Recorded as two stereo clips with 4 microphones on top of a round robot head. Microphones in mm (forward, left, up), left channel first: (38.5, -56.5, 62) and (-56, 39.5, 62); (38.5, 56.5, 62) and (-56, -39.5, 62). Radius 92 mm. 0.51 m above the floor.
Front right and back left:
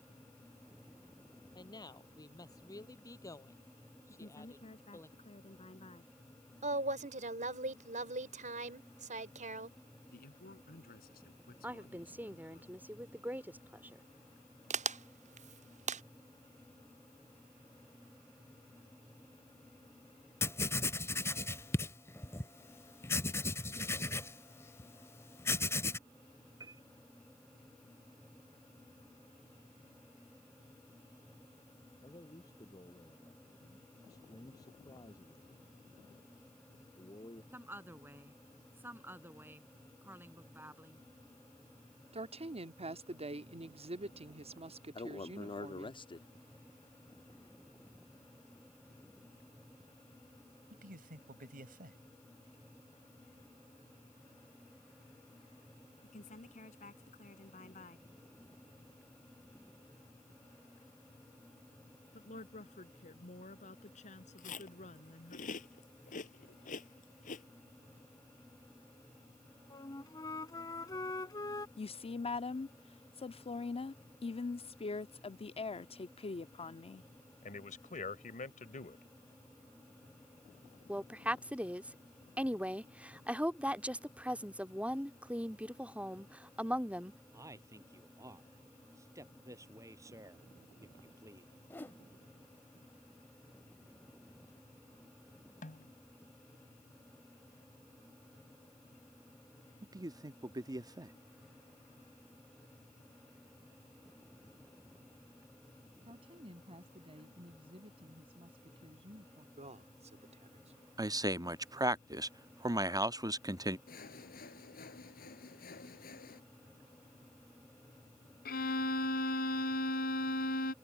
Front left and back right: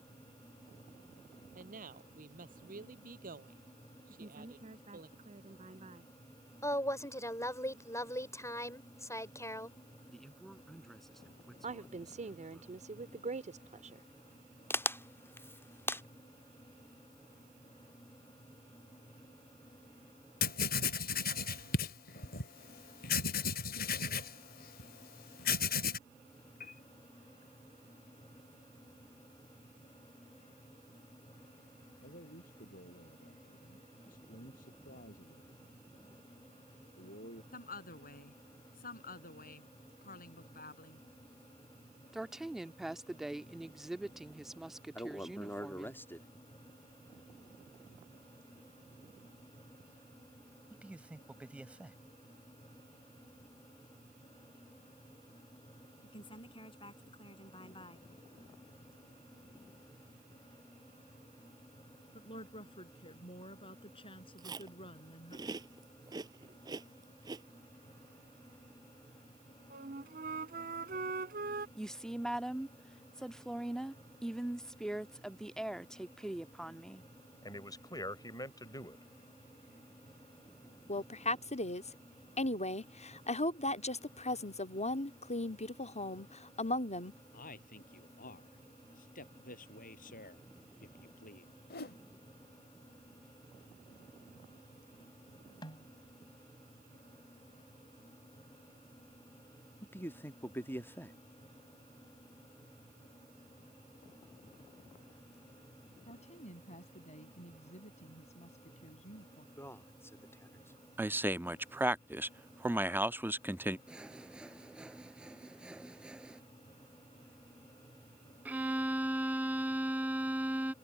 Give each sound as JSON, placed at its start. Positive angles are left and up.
{"t": 1.6, "sound": "a woman speaking", "azimuth_deg": -105}
{"t": 4.1, "sound": "a woman speaking", "azimuth_deg": -90}
{"t": 6.6, "sound": "a woman speaking", "azimuth_deg": 115}
{"t": 10.1, "sound": "a man speaking", "azimuth_deg": -45}
{"t": 11.6, "sound": "a woman speaking", "azimuth_deg": -150}
{"t": 14.7, "sound": "a crack", "azimuth_deg": 115}
{"t": 20.4, "sound": "writing", "azimuth_deg": 25}
{"t": 26.6, "sound": "a piano", "azimuth_deg": 70}
{"t": 32.0, "sound": "a man speaking", "azimuth_deg": 20}
{"t": 37.5, "sound": "a woman speaking", "azimuth_deg": 60}
{"t": 42.1, "sound": "a woman speaking", "azimuth_deg": 140}
{"t": 45.0, "sound": "a man speaking", "azimuth_deg": -25}
{"t": 50.7, "sound": "a man speaking", "azimuth_deg": 145}
{"t": 56.0, "sound": "a woman speaking", "azimuth_deg": -10}
{"t": 62.1, "sound": "a woman speaking", "azimuth_deg": -10}
{"t": 64.4, "sound": "chewing", "azimuth_deg": -70}
{"t": 69.7, "sound": "a flute", "azimuth_deg": -110}
{"t": 71.8, "sound": "a woman speaking", "azimuth_deg": -40}
{"t": 77.4, "sound": "a man speaking", "azimuth_deg": -20}
{"t": 80.9, "sound": "a woman speaking", "azimuth_deg": 55}
{"t": 87.3, "sound": "a man speaking", "azimuth_deg": 65}
{"t": 91.7, "sound": "a whoosh", "azimuth_deg": 30}
{"t": 95.6, "sound": "a snare drum", "azimuth_deg": -15}
{"t": 99.8, "sound": "a man speaking", "azimuth_deg": 105}
{"t": 106.0, "sound": "a woman speaking", "azimuth_deg": 85}
{"t": 109.6, "sound": "a man speaking", "azimuth_deg": 115}
{"t": 111.0, "sound": "a man speaking", "azimuth_deg": 165}
{"t": 113.9, "sound": "sawing", "azimuth_deg": -50}
{"t": 118.5, "sound": "a violin", "azimuth_deg": -55}